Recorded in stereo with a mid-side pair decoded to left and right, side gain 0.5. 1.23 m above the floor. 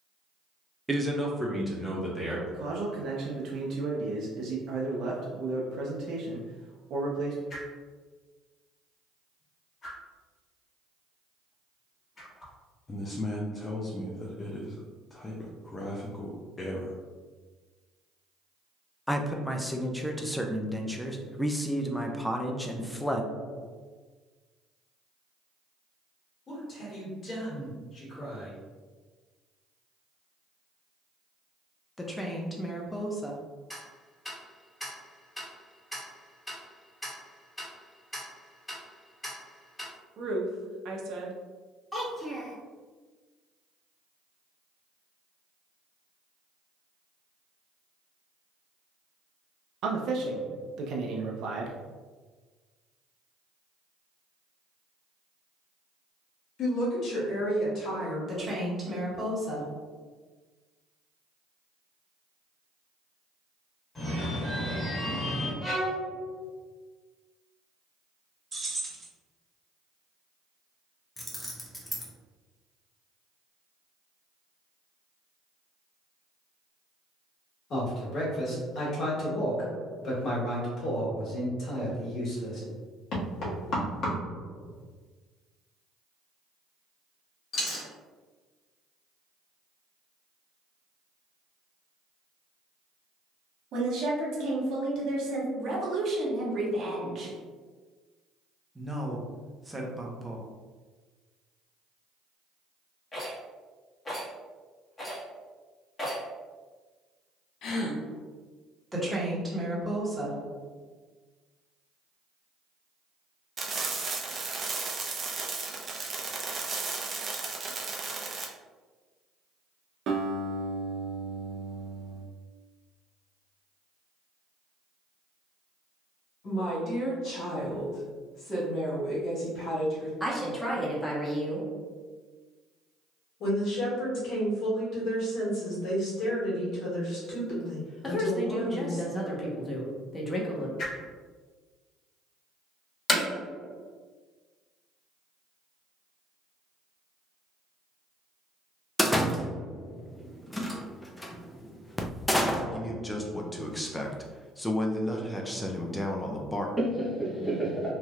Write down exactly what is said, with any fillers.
It is enough for me to know that they are. The causal connection between two ideas is e- either left without presentation or replaced. And this man tells me that it is a typographical error. I put my signature to certain indentures, received my pottage, and fled. On the fishing, the Canadian replied. If you look at your area attire, The train to Mariposa. After breakfast, I tried to walk, but my right paw was entirely useless. When the shepherds came fully to their sense, revolution and revenge. No, said Bumpo. The train to Mariposa. My dear child, said Merriwig as he patted her. I should try it if I were you. When the shepherds came fully to their senses, they stared at each other stupidly. At first they do just as other people do. They drink a little. He knew just what to expect, so when the nuthatch set him down on the bark,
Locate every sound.
0.9 s a man speaking: 10° right, 0.7 m; by 2.4 s 10° left, 1.4 m
2.5 s a man speaking: 55° right, 0.6 m
7.5 s a whoosh: 40° left, 1.6 m
12.9 s a man speaking: 30° left, 0.6 m
19.1 s a man speaking: 5° left, 0.5 m
26.5 s a man speaking: 40° left, 1.9 m
32.0 s a woman speaking: 15° left, 0.5 m
33.7 s ticking: 15° left, 1.6 m
40.2 s a woman speaking: 65° right, 0.8 m
41.9 s a child speaking: 10° left, 1.3 m
49.8 s a man speaking: 65° right, 0.5 m
56.6 s a woman speaking: 65° left, 1.4 m
58.3 s a woman speaking: 30° right, 1.7 m
64.0 s a phone ringing: 30° left, 1.8 m
65.6 s a violin: 20° left, 1.3 m
68.5 s keys jangling: 20° right, 1.6 m
71.2 s keys jangling: 15° left, 0.7 m
77.7 s a man speaking: 55° left, 1.8 m
83.1 s knocking: 60° left, 1.4 m
87.5 s a dropped coin: 50° left, 1.7 m
93.7 s a woman speaking: 70° right, 1.2 m
95.6 s a woman speaking: 50° right, 1.1 m
98.8 s a man speaking: 5° right, 0.9 m
103.1 s a rattle: 30° left, 1.4 m
107.6 s a gasp: 70° left, 0.6 m
108.9 s a woman speaking: 5° left, 1.6 m
113.6 s frying: 35° right, 0.7 m
120.1 s a guitar: 60° right, 0.8 m
126.4 s a woman speaking: 65° left, 1.8 m
130.2 s a woman speaking: 10° left, 1.3 m
133.4 s a woman speaking: 70° left, 1.6 m
138.0 s a woman speaking: 20° left, 1.1 m
140.8 s a whoosh: 55° left, 1.3 m
143.1 s hammering: 30° left, 1.8 m
149.0 s a door slam: 15° left, 0.6 m
152.7 s a man speaking: 15° left, 0.6 m
156.8 s laughter: 5° right, 1.1 m